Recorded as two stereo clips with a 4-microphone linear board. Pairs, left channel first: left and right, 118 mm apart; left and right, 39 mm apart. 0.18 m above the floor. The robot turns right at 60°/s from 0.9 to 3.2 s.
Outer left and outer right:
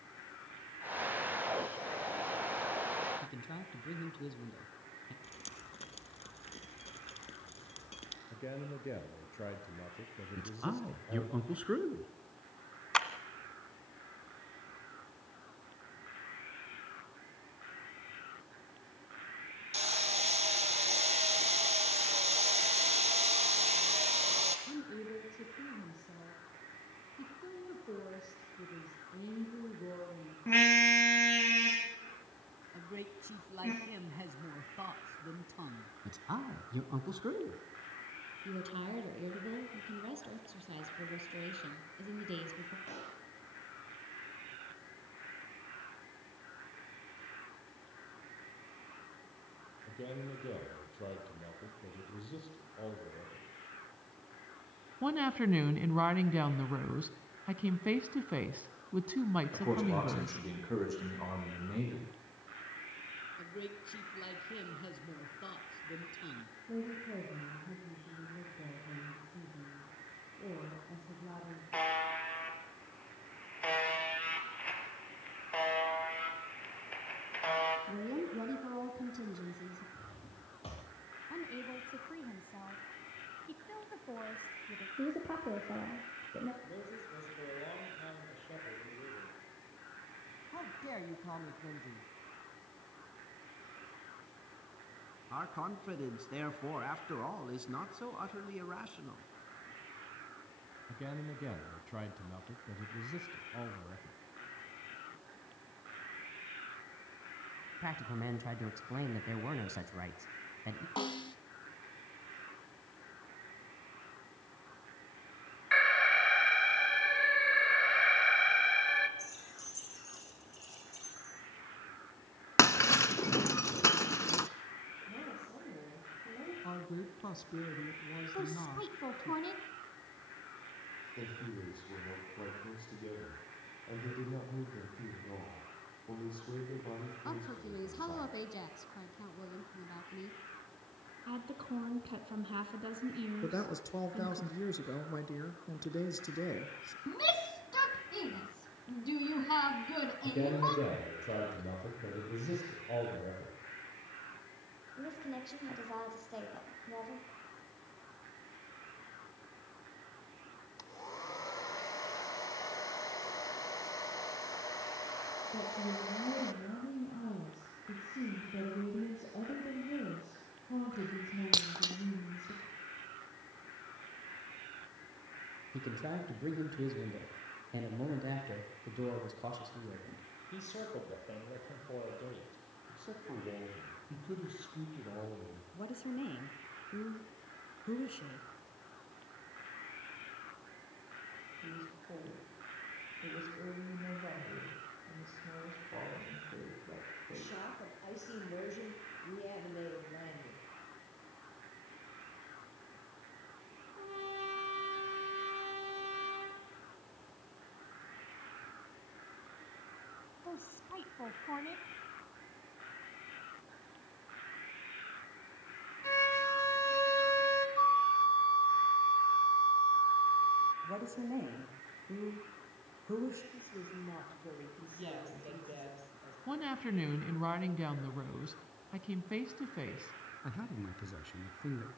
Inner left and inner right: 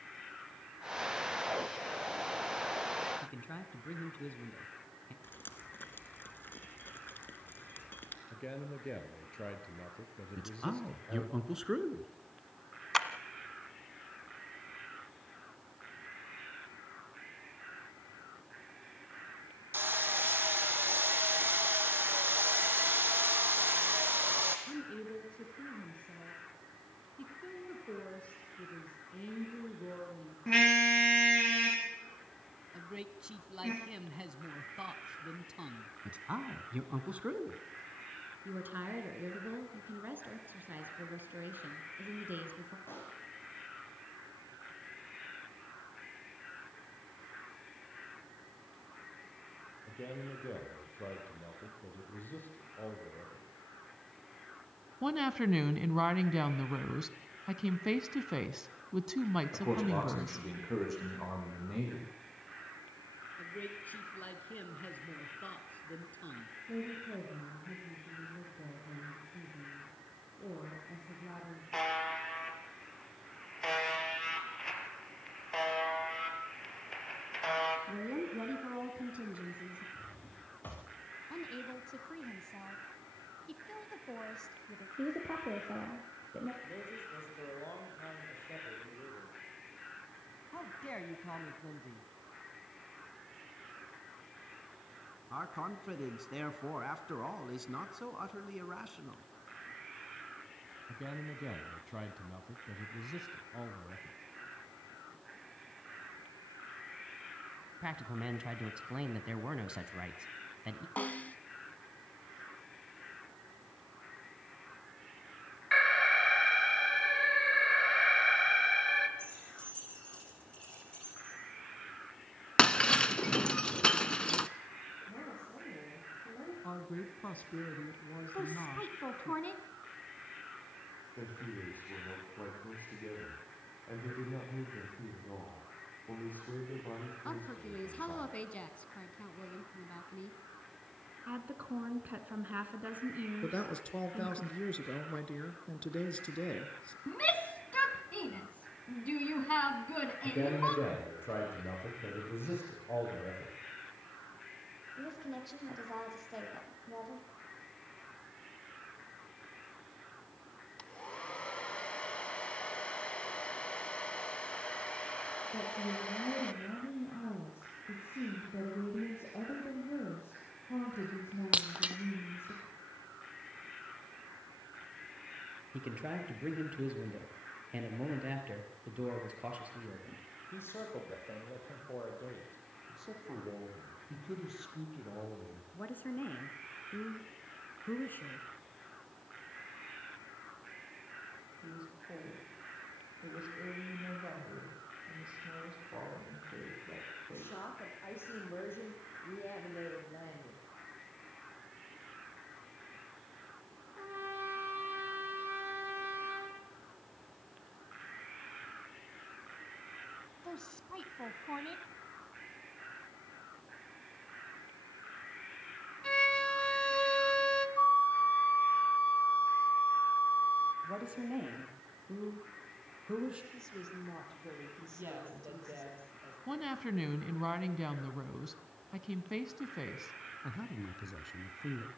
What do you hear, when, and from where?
3.2 s a man speaking: 45° left (ahead or behind), 1.9 m
5.2 s dripping: 60° left (ahead or behind), 1.2 m
8.3 s a man speaking: 25° left (ahead or behind), 2.5 m
10.4 s a man speaking: 10° right (ahead or behind), 1.8 m
12.9 s a clap: 5° left (ahead or behind), 1.3 m
19.7 s hammering: 65° right (ahead or behind), 1.9 m
24.7 s a woman speaking: 35° left (ahead or behind), 2.5 m
30.5 s a car horn: 20° left (ahead or behind), 8 m
32.7 s a man speaking: 20° right (ahead or behind), 1.1 m
36.0 s a man speaking: 35° right (ahead or behind), 1.9 m
38.5 s a woman speaking: 55° right (ahead or behind), 3 m
42.9 s a pop: 70° left (ahead or behind), 6 m
49.9 s a man speaking: 50° left (ahead or behind), 4.5 m
55.0 s a woman speaking: 10° right (ahead or behind), 1.1 m
59.5 s a man speaking: centre (ahead or behind), 8.5 m
63.4 s a man speaking: 45° left (ahead or behind), 2.5 m
66.7 s a woman speaking: 10° left (ahead or behind), 4.5 m
71.7 s a buzzer: 10° left (ahead or behind), 3.5 m
77.9 s a woman speaking: 35° right (ahead or behind), 2 m
80.0 s a drawer: 55° left (ahead or behind), 7.5 m
81.3 s a woman speaking: 15° left (ahead or behind), 1.0 m
85.0 s a woman speaking: centre (ahead or behind), 3 m
86.6 s a man speaking: 75° left (ahead or behind), 6 m
90.5 s a man speaking: 30° left (ahead or behind), 1.1 m
95.3 s a man speaking: 10° right (ahead or behind), 1.6 m
100.9 s a man speaking: 5° right (ahead or behind), 1.1 m
107.8 s a man speaking: 25° right (ahead or behind), 1.1 m
111.0 s a snare drum: 45° left (ahead or behind), 0.5 m
115.7 s an alarm: 5° left (ahead or behind), 2 m
119.2 s keys jangling: 30° left (ahead or behind), 7 m
122.6 s breaking glass: 25° left (ahead or behind), 0.6 m
125.0 s a woman speaking: 25° left (ahead or behind), 9.5 m
126.6 s a woman speaking: 40° left (ahead or behind), 1.5 m
128.3 s a woman speaking: 45° left (ahead or behind), 1.6 m
131.2 s a man speaking: 45° left (ahead or behind), 8.5 m
137.2 s a woman speaking: 35° left (ahead or behind), 1.5 m
141.3 s a woman speaking: 50° right (ahead or behind), 2.5 m
143.4 s a woman speaking: 30° left (ahead or behind), 2 m
147.1 s a shout: 40° left (ahead or behind), 1.3 m
150.2 s a man speaking: 80° left, 9 m
155.0 s a woman speaking: centre (ahead or behind), 6 m
160.8 s a hair dryer: 30° left (ahead or behind), 1.0 m
165.5 s a woman speaking: 75° left (ahead or behind), 6.5 m
171.5 s breaking glass: 35° right (ahead or behind), 1.0 m
175.7 s a man speaking: 35° right (ahead or behind), 4.5 m
180.5 s a man speaking: 80° left, 6 m
182.9 s a man speaking: 10° right (ahead or behind), 6.5 m
185.7 s a woman speaking: 55° left (ahead or behind), 2 m
191.6 s a woman speaking: 25° right (ahead or behind), 8.5 m
197.3 s a woman speaking: 80° left, 6 m
204.0 s a trumpet: 65° right (ahead or behind), 4.5 m
210.4 s a woman speaking: 20° left (ahead or behind), 1.0 m
216.0 s a violin: 25° left (ahead or behind), 1.5 m
217.8 s a flute: 45° left (ahead or behind), 1.9 m
220.8 s a woman speaking: 25° right (ahead or behind), 5 m
223.5 s a woman speaking: 15° left (ahead or behind), 5 m
224.9 s a woman speaking: 65° right (ahead or behind), 5.5 m
226.5 s a woman speaking: 10° right (ahead or behind), 1.4 m
230.4 s a man speaking: centre (ahead or behind), 1.7 m